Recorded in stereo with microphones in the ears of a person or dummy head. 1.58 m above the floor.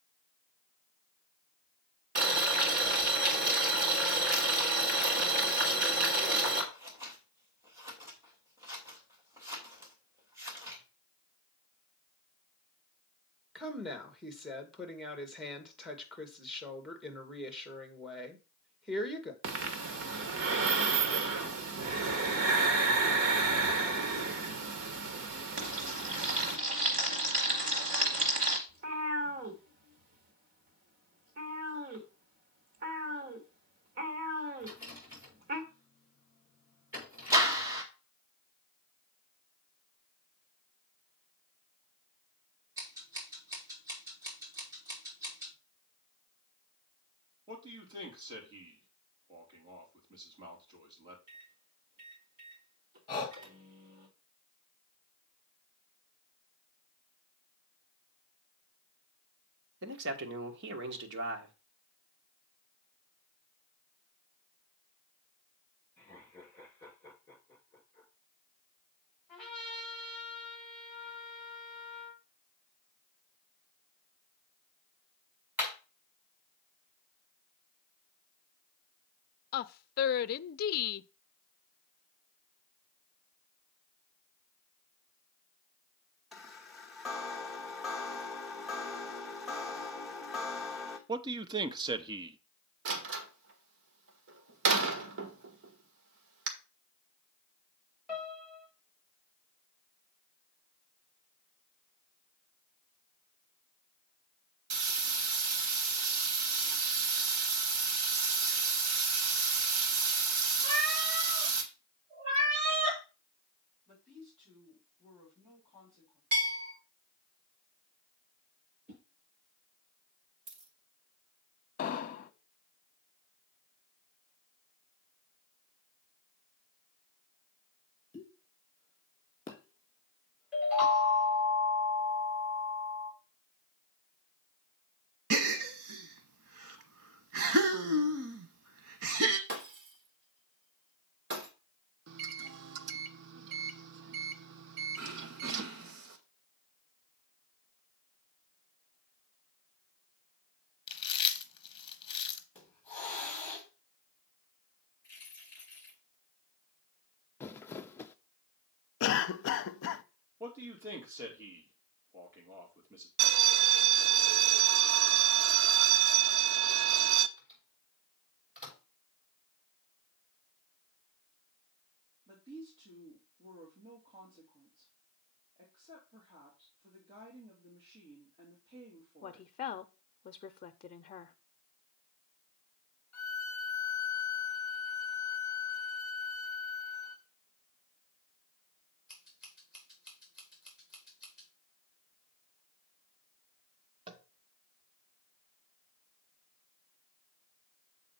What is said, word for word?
"Come now," he said, putting out his hand to touch Chris's shoulder in a reassuring way. "Here you go." "What do you think?" said he, walking off with Missus Mountjoy's letter. The next afternoon, he arranged a drive. A third indeed. "What do you think?" said he. But these two were of no consequence. "What do you think?" said he, walking off with Missus But these two were of no consequence, except perhaps for the guiding of the machine and the paying for what it. What he felt was reflected in her.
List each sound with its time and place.
2.1 s boiling: 50° right (ahead or behind), 3 m
6.7 s scissors: 15° right (ahead or behind), 3 m
13.6 s a woman speaking: centre (ahead or behind), 2.0 m
19.4 s breathing: 60° right (ahead or behind), 1.0 m
25.6 s frying: 35° right (ahead or behind), 0.9 m
28.7 s a cat meowing: 45° right (ahead or behind), 1.3 m
34.6 s a rattle: 15° right (ahead or behind), 6 m
37.3 s a clap: 20° right (ahead or behind), 1.5 m
42.8 s scissors: 15° right (ahead or behind), 3.5 m
47.5 s a man speaking: 25° right (ahead or behind), 3.5 m
51.3 s a microwave: 50° right (ahead or behind), 3 m
53.1 s breathing: 25° left (ahead or behind), 1.9 m
59.8 s a man speaking: 60° right (ahead or behind), 1.6 m
66.0 s laughter: 15° left (ahead or behind), 6 m
69.3 s a trumpet: 5° left (ahead or behind), 6 m
75.6 s hammering: 10° right (ahead or behind), 5 m
79.5 s a woman speaking: 50° left (ahead or behind), 0.5 m
86.3 s a chime: centre (ahead or behind), 1.1 m
91.1 s a man speaking: 25° right (ahead or behind), 0.9 m
92.8 s a door slam: 70° right (ahead or behind), 1.5 m
98.1 s a piano: centre (ahead or behind), 3.5 m
104.7 s frying: 80° right, 2 m
110.6 s a cat meowing: 30° right (ahead or behind), 3.5 m
113.9 s a woman speaking: 5° left (ahead or behind), 5 m
116.3 s a bell: 40° right (ahead or behind), 1.5 m
118.9 s a whoosh: 5° right (ahead or behind), 4.5 m
120.5 s a dropped coin: 30° right (ahead or behind), 1.9 m
121.8 s an explosion: 45° left (ahead or behind), 0.9 m
128.1 s a pop: 20° left (ahead or behind), 3.5 m
130.5 s a chime: 5° right (ahead or behind), 4 m
135.3 s a gasp: 70° right (ahead or behind), 1.1 m
139.5 s breaking glass: 55° right (ahead or behind), 2 m
142.1 s a microwave: 60° right (ahead or behind), 0.5 m
144.9 s throat clearing: 75° right (ahead or behind), 1.3 m
150.9 s chewing: 30° left (ahead or behind), 1.3 m
152.6 s a hiss: 10° left (ahead or behind), 3 m
155.0 s keys jangling: 15° left (ahead or behind), 6 m
157.4 s crumpling: 15° left (ahead or behind), 0.5 m
159.0 s a cough: 65° left (ahead or behind), 0.7 m
160.4 s a man speaking: 15° right (ahead or behind), 2 m
163.2 s a bell: 85° right, 0.6 m
167.4 s a microwave: 5° right (ahead or behind), 6.5 m
172.3 s a woman speaking: 25° right (ahead or behind), 2.5 m
179.2 s a woman speaking: 35° left (ahead or behind), 0.5 m
183.1 s a violin: 10° left (ahead or behind), 2.5 m
189.1 s scissors: 5° right (ahead or behind), 3.5 m
194.1 s tapping: 30° right (ahead or behind), 0.9 m